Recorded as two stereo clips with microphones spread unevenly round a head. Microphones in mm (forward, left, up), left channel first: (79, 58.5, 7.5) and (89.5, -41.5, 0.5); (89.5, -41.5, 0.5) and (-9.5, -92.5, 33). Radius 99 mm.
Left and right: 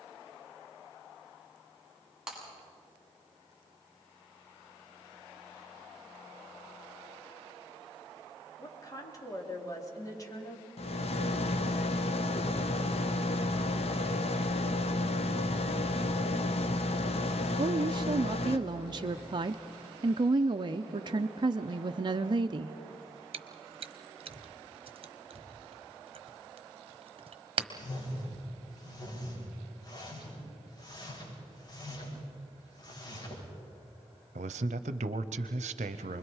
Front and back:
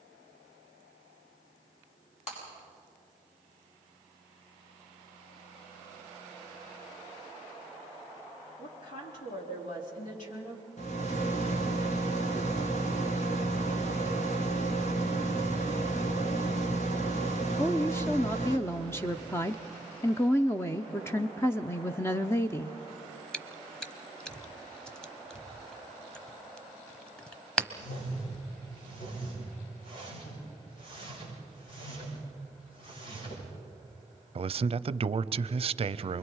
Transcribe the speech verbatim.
What contour there was in the turn of... "Oh, you shall not be alone," she replied, and going away, returned presently with another lady. I listened at the door to his stateroom.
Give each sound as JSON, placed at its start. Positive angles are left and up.
{"t": 2.3, "sound": "breaking glass", "azimuth_deg": 0, "distance_m": 8.5}
{"t": 8.6, "sound": "a woman speaking", "azimuth_deg": 40, "distance_m": 4.0}
{"t": 10.8, "sound": "a rattle", "azimuth_deg": 85, "distance_m": 1.0}
{"t": 17.6, "sound": "a woman speaking", "azimuth_deg": -50, "distance_m": 0.5}
{"t": 23.3, "sound": "chewing", "azimuth_deg": -55, "distance_m": 1.2}
{"t": 27.7, "sound": "a whoosh", "azimuth_deg": 50, "distance_m": 7.0}
{"t": 34.4, "sound": "a man speaking", "azimuth_deg": -115, "distance_m": 0.6}